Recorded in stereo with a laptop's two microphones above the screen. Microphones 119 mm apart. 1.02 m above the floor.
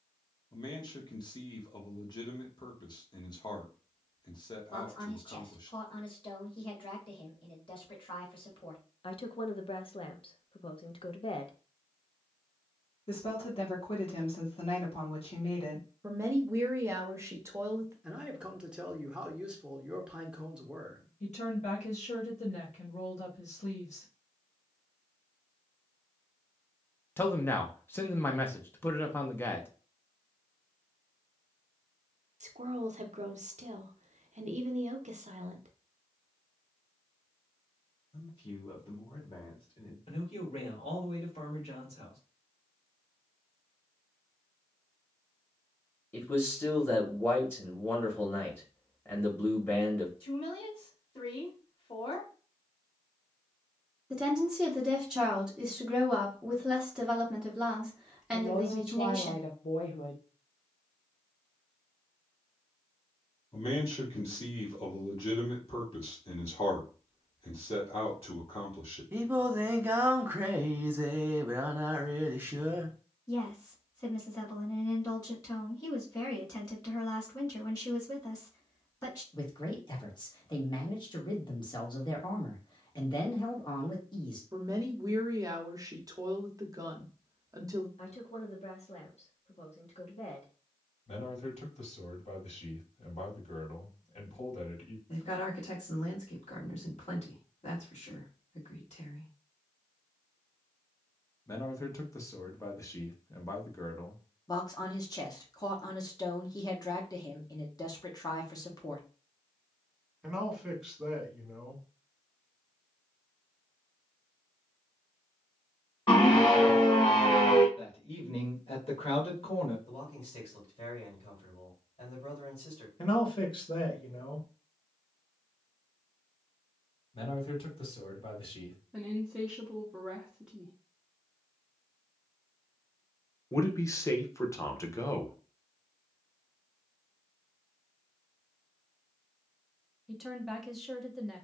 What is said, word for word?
A man should conceive of a legitimate purpose in his heart and set Pulse out on to his chest accomplish it. caught on a stone he had dragged to him in a desperate try for support. I took one of the brass lamps, proposing to go to bed. The spell had never quitted him since the night upon which he made it. For many weary hours she toiled, and I have come to tell you how useful your pine cones were. He turned back his shirt at the neck and rolled up his sleeves. Tell them now. Send them my message to put it up on the guide. Squirrels have grown still, and even the oak is silent. Some few of the more advanced in it. Pinocchio ran all the way to Farmer John's house. It was still that white and wonderful night, and the blue band of two millions, three, four. The tendency of the deaf child is to grow up with less development of lungs and of the imagination. Of boyhood. A man should conceive of a legitimate purpose in his heart and set out to accomplish it. People think I'm crazy, but I'm not really sure. Yes, said Missus Evelyn in an indulgent tone. He was very attentive to her last winter when she was with us. But sh- with great efforts, they managed to rid themselves of their armor, and then held on with ease. For many weary hours she toiled at the gun, until I took one of the brass lamps, proposing to go to bed. Then Arthur took the sword by the sheath and by the girdle, and pulled at it. E- They've got architects and landscape gardeners in plenty, that's for sure, agreed Terry. Then Arthur took the sword by the sheath and by the girdle. Box on his chest, caught on a stone he had dragged to him in a desperate try for support. And I'll fix that, you know. That evening, at the crowded corner, the walking sticks looked very uncomfortable, and the brother and sister... And I'll fix that, you know. Then Arthur took the sword by the sheath. An insatiable voracity. Would it be safe for Tom to go? He turned back his shirt at the neck.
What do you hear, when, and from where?
0.5 s a man speaking: 35° left (ahead or behind), 1.0 m
4.7 s a woman speaking: 45° left (ahead or behind), 1.1 m
9.0 s a woman speaking: 50° left (ahead or behind), 0.5 m
13.1 s a woman speaking: 55° left (ahead or behind), 1.1 m
16.0 s a woman speaking: 25° right (ahead or behind), 0.7 m
18.0 s a man speaking: 10° right (ahead or behind), 1.0 m
21.2 s a woman speaking: 75° left (ahead or behind), 1.0 m
27.2 s a man speaking: 20° left (ahead or behind), 0.6 m
32.4 s a woman speaking: 80° right, 0.6 m
38.1 s a man speaking: 50° left (ahead or behind), 1.2 m
40.1 s a man speaking: 65° left (ahead or behind), 1.8 m
46.1 s a man speaking: 20° left (ahead or behind), 0.9 m
50.2 s a woman speaking: 45° left (ahead or behind), 1.3 m
54.1 s a woman speaking: 5° right (ahead or behind), 0.9 m
58.3 s a woman speaking: 55° left (ahead or behind), 0.7 m
63.5 s a man speaking: 55° left (ahead or behind), 1.8 m
69.1 s singing: 15° right (ahead or behind), 0.7 m
73.3 s a woman speaking: 30° left (ahead or behind), 1.1 m
79.3 s a man speaking: 40° left (ahead or behind), 1.3 m
84.5 s a woman speaking: 30° right (ahead or behind), 0.9 m
88.0 s a woman speaking: 65° left (ahead or behind), 1.1 m
91.1 s a man speaking: 75° left (ahead or behind), 2 m
95.1 s a woman speaking: 70° left (ahead or behind), 2 m
101.5 s a man speaking: 25° left (ahead or behind), 1.0 m
104.5 s a woman speaking: 30° left (ahead or behind), 0.7 m
110.2 s a man speaking: 5° right (ahead or behind), 1.5 m
116.1 s a scream: 40° left (ahead or behind), 0.9 m
117.8 s a man speaking: 55° left (ahead or behind), 1.1 m
119.9 s a man speaking: 75° left (ahead or behind), 2.5 m
123.0 s a man speaking: 45° left (ahead or behind), 0.9 m
127.1 s a man speaking: 50° left (ahead or behind), 1.7 m
128.9 s a woman speaking: 5° right (ahead or behind), 0.8 m
133.5 s a man speaking: 25° left (ahead or behind), 0.5 m
140.1 s a woman speaking: centre (ahead or behind), 0.7 m